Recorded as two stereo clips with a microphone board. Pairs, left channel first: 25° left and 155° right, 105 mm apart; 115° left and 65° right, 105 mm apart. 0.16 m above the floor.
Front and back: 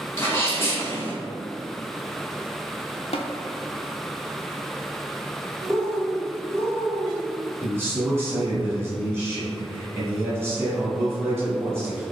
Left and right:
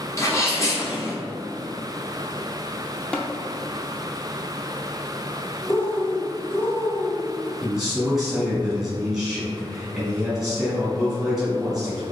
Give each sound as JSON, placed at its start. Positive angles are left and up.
{"t": 0.2, "sound": "a sneeze", "azimuth_deg": 70, "distance_m": 1.5}
{"t": 3.1, "sound": "tapping", "azimuth_deg": 30, "distance_m": 0.6}
{"t": 5.7, "sound": "a bird", "azimuth_deg": 165, "distance_m": 0.7}
{"t": 7.6, "sound": "a man speaking", "azimuth_deg": -150, "distance_m": 1.8}